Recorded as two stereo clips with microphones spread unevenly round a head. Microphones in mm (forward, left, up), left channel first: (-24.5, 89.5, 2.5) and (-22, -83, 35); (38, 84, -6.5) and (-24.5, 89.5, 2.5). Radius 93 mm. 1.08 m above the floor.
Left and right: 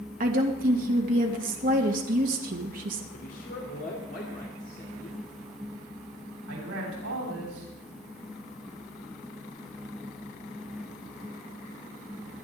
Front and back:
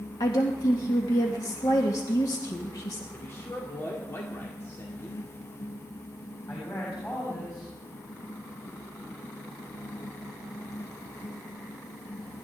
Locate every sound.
0.2 s a woman speaking: 40° right, 1.6 m
3.1 s a man speaking: 45° left, 2.5 m
6.5 s a man speaking: 75° right, 7 m